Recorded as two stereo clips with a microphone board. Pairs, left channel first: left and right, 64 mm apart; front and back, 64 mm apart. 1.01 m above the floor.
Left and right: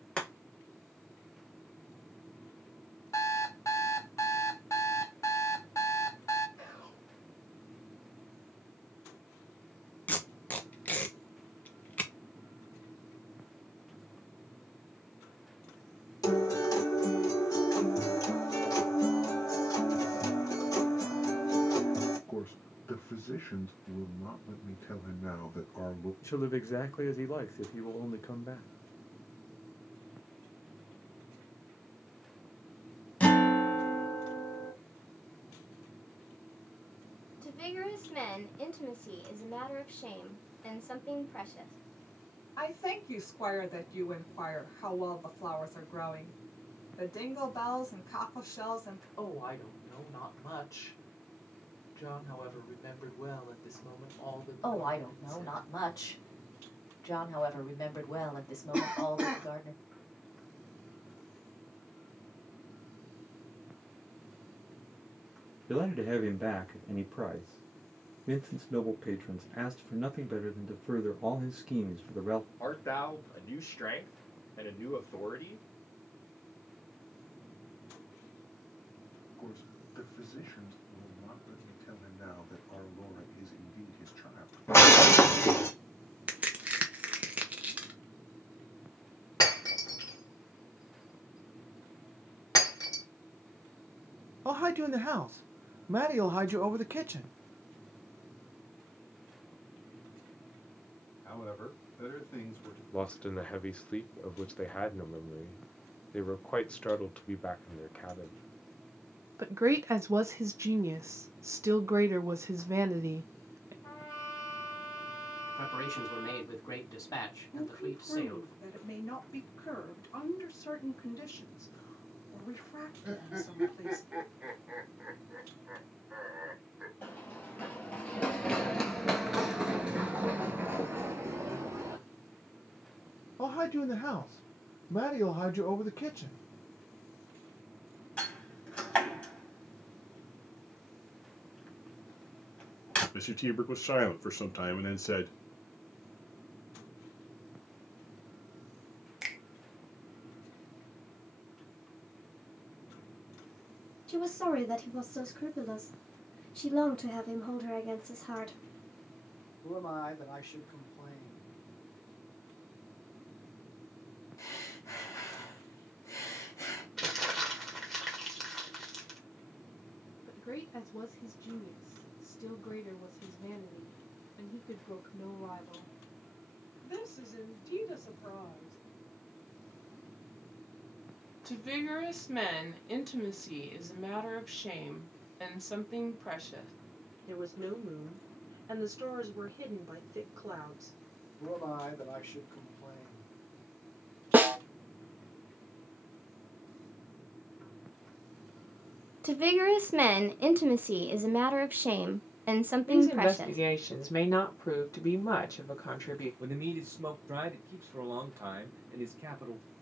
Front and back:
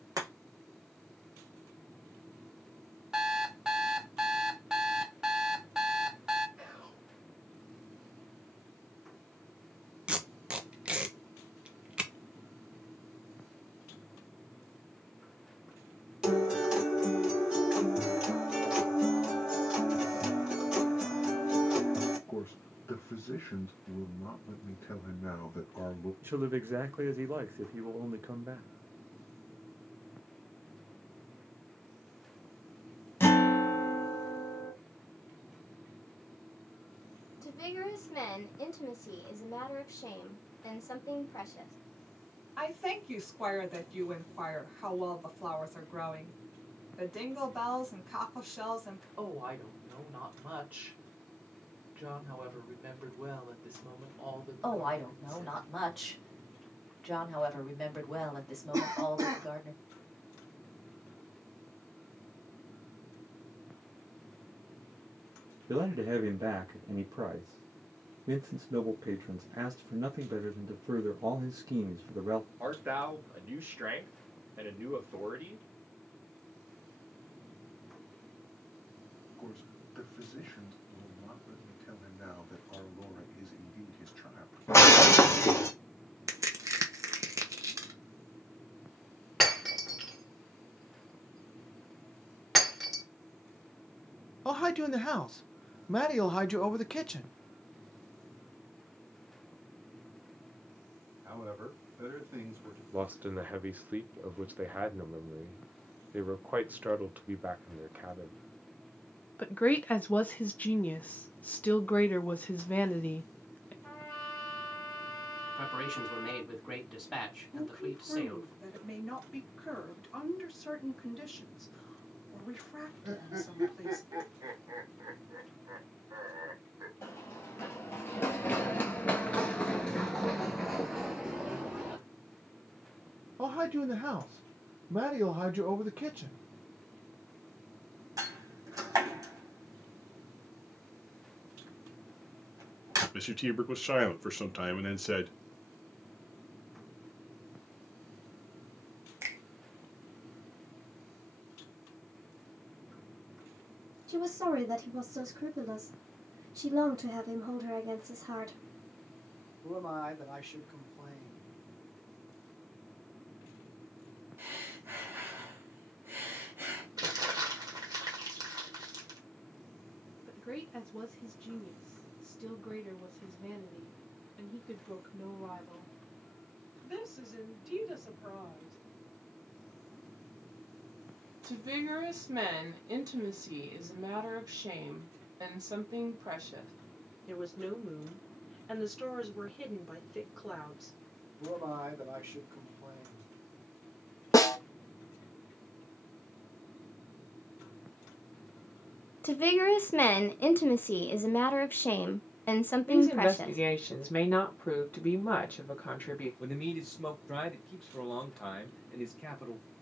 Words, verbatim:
Physicians will not let me tell him now that our look shall live exactly as he likes if he will only come back. To vigorous men, intimacy is a matter of shame and something precious. I thank you, squire, that you inquire how well the flowers are growing. The dingle bells and cockle shells and... Oh, I don't know, not much. John, however, remembered well at this moment all that... Oh, I don't know, not much. John, however, remembered well at this moment all that the gardener... Delighted to have him back at any price, Vincent's noble patrons asked for nothing better than to further all his schemes for the realm. Art thou a new strength and a new authority? Of course, the physicians will not let me tell him now that our Laura is indeed his child. I'll hide you in the house. Maddie will hide you over the kitchen. However, better things were to... Lost in the heavy sleep of which they had no memory, they were quite startled to be back in their cabin. But great as was his genius, still greater was his vanity. Preparations were made with great dispatch, and the fleet sailed. That it may not be curved under certain conditions, or refracted in some places. I'll hide you in the house. Maddie will hide you over the kitchen. Mister T-Bird was silent for some time and then said, She was sorry that he was so scrupulous. She longed to have him hold her against his heart. Who am I that I should complain? But great as was his genius, still greater was his vanity, and he could brook no rival. This is indeed a surprise. To vigorous men, intimacy is a matter of shame and something precious. There was no moon, and the stars were hidden by thick clouds. Who am I that I should complain? To vigorous men, intimacy is a matter of shame and something These precious. These investigations may not prove to be much of a contribution. When the meat is smoked dried, it keeps for a long time and is capital.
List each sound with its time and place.
0.2 s chopping: 165° left, 1.7 m
3.1 s an alarm clock: 100° left, 0.5 m
6.6 s whispering: 105° left, 2.5 m
10.1 s tape being pulled: 125° left, 0.7 m
16.2 s a guitar: 105° left, 2 m
22.3 s a man speaking: 40° left, 1.0 m
26.2 s a man speaking: 130° left, 0.8 m
33.2 s a guitar: 35° left, 1.1 m
37.4 s a woman speaking: 20° left, 1.7 m
42.6 s a woman speaking: 100° left, 2.5 m
49.2 s a woman speaking: 115° left, 2 m
54.6 s a woman speaking: 90° left, 2.5 m
58.7 s a cough: 160° right, 1.6 m
65.7 s a man speaking: 170° right, 0.9 m
72.6 s a man speaking: 125° left, 1.6 m
79.4 s a man speaking: 85° left, 2.5 m
84.7 s breaking glass: 45° left, 0.9 m
86.3 s a crack: 155° right, 0.8 m
89.4 s breaking glass: 90° left, 1.8 m
94.5 s a man speaking: 75° right, 0.6 m
101.2 s a man speaking: 135° left, 2 m
102.9 s a man speaking: 145° left, 0.6 m
109.4 s a woman speaking: 60° right, 0.7 m
113.8 s a trumpet: 75° left, 1.8 m
115.5 s a man speaking: 90° left, 2.5 m
117.5 s a woman speaking: 90° left, 2.5 m
123.0 s laughter: 160° right, 1.3 m
127.0 s running footsteps: 40° left, 1.7 m; by 132.0 s 110° right, 1.5 m
133.4 s a man speaking: 125° left, 0.8 m
138.2 s a door slam: 160° left, 2 m
143.1 s a man speaking: 90° left, 0.8 m
149.2 s a finger snap: 170° right, 0.7 m
154.1 s a woman speaking: 170° left, 1.6 m
159.6 s a man speaking: 90° left, 2.5 m
164.4 s breathing: 125° left, 1.1 m
167.0 s crumpling: straight behind, 1.7 m
170.2 s a woman speaking: 75° left, 1.7 m
176.8 s a woman speaking: 100° left, 2.5 m
181.4 s a woman speaking: straight behind, 1.8 m
187.3 s a woman speaking: 90° right, 1.4 m
191.4 s a man speaking: 135° left, 2 m
194.3 s a snare drum: 30° right, 0.6 m
199.2 s a woman speaking: 45° right, 0.6 m
202.9 s a woman speaking: 65° left, 1.2 m
206.4 s a man speaking: 85° right, 0.7 m